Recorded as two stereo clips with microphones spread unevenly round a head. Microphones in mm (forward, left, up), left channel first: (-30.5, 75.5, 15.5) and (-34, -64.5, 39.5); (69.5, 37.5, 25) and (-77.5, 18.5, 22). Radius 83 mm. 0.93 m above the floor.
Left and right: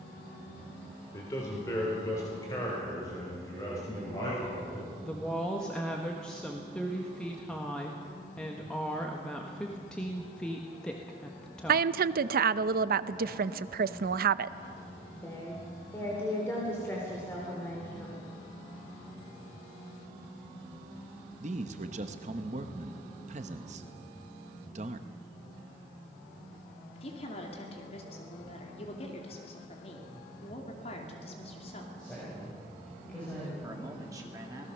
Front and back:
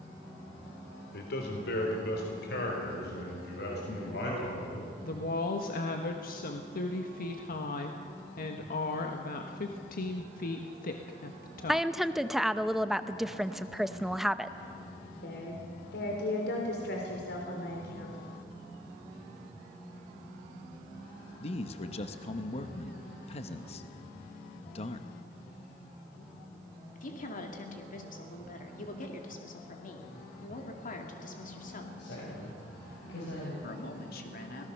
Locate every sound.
1.1 s a man speaking: 15° left, 3 m; by 4.9 s 20° left, 7 m
5.0 s a woman speaking: 10° left, 1.4 m
11.7 s a woman speaking: 85° right, 0.7 m
15.2 s a woman speaking: 15° left, 3.5 m
21.4 s a man speaking: 45° right, 1.0 m
26.9 s a woman speaking: 40° left, 2.5 m
32.0 s a man speaking: 5° left, 6 m
33.6 s a man speaking: 20° right, 2.5 m